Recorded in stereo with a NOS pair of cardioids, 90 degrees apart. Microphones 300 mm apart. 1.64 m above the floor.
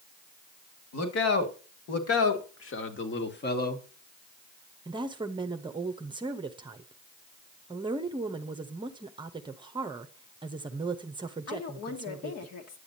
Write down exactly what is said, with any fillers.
"Look out! Look out!" shouted the little fellow. And as for men of the old conservative type, a learned woman was as much an object of horror as is a militant suffragette. I don't wonder a bit at her expense.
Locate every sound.
0.9 s a man speaking: 60° left, 3 m; by 3.9 s 30° left, 1.6 m
4.8 s a woman speaking: 15° right, 0.8 m
11.5 s a woman speaking: 60° left, 2 m